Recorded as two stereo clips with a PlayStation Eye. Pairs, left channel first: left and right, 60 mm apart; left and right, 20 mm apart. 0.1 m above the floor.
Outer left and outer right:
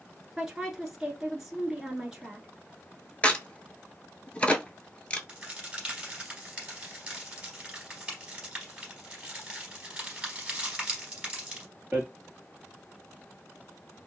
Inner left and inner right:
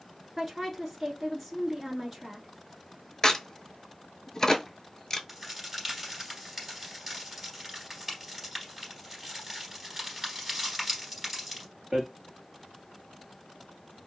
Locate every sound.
0.4 s a woman speaking: 10° right (ahead or behind), 1.1 m
3.2 s a crack: 25° left (ahead or behind), 0.5 m
5.3 s a crack: 20° right (ahead or behind), 1.7 m
11.9 s hammering: 30° right (ahead or behind), 1.4 m